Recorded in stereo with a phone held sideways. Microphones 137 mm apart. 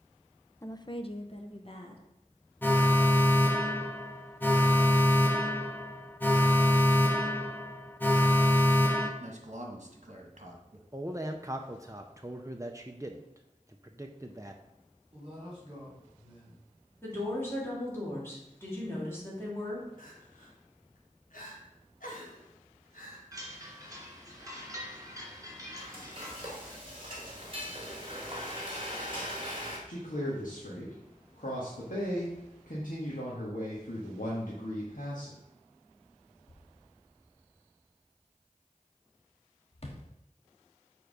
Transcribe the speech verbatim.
I'm afraid you had better be bad. Miss Gloggs declared top. Old Aunt Cockletop told her that she didn't, and predicted that. Let us go, then. The doors are double doors. Did you notice that they were? She cleared the strait, crossed the bay, continued on her way through the one degree passage.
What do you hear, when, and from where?
0.6 s a woman speaking: 20° left (ahead or behind), 0.6 m; by 2.1 s 40° left (ahead or behind), 1.4 m
2.6 s an alarm: 15° left (ahead or behind), 0.7 m
9.2 s a man speaking: 55° right (ahead or behind), 1.6 m
10.9 s a man speaking: 25° right (ahead or behind), 0.5 m
15.1 s a man speaking: 40° right (ahead or behind), 3 m
17.0 s a woman speaking: 15° left (ahead or behind), 3 m
20.0 s crying: 75° left (ahead or behind), 1.6 m
23.3 s a chime: 25° right (ahead or behind), 2 m
25.8 s frying: 40° right (ahead or behind), 2 m
29.9 s a man speaking: 80° left, 1.5 m
36.5 s a thud: 45° left (ahead or behind), 1.0 m